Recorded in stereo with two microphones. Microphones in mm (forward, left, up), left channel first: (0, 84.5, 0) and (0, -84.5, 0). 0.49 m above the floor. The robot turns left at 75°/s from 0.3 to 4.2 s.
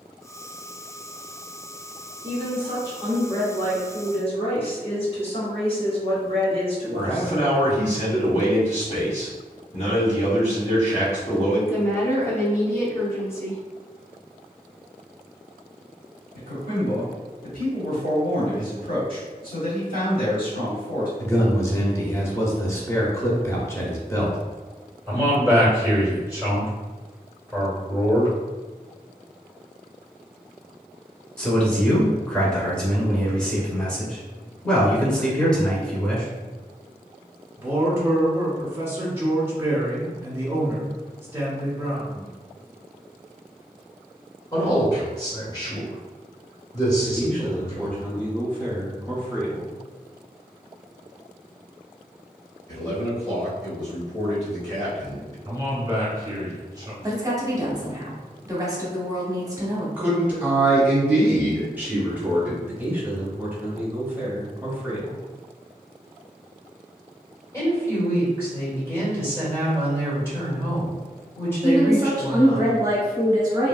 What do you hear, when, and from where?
2.2 s a woman speaking: 100° right, 1.4 m; by 7.3 s 110° left, 1.4 m
7.0 s a man speaking: 45° left (ahead or behind), 1.6 m
11.7 s a woman speaking: 15° left (ahead or behind), 0.9 m
16.4 s a man speaking: 60° left (ahead or behind), 1.6 m
21.2 s a man speaking: 20° left (ahead or behind), 0.7 m
25.1 s a man speaking: 20° left (ahead or behind), 2.0 m
31.4 s a man speaking: 10° left (ahead or behind), 1.2 m
37.6 s a man speaking: 15° right (ahead or behind), 1.3 m
44.5 s a man speaking: 25° left (ahead or behind), 1.8 m
47.0 s a man speaking: 10° left (ahead or behind), 0.9 m
52.7 s a man speaking: 25° left (ahead or behind), 1.5 m
55.5 s a man speaking: 25° right (ahead or behind), 1.2 m
57.0 s a woman speaking: 20° right (ahead or behind), 0.9 m
60.0 s a man speaking: 10° right (ahead or behind), 1.4 m
62.6 s a man speaking: 10° right (ahead or behind), 0.9 m
67.5 s a woman speaking: 15° left (ahead or behind), 1.9 m
71.6 s a woman speaking: 25° right (ahead or behind), 1.1 m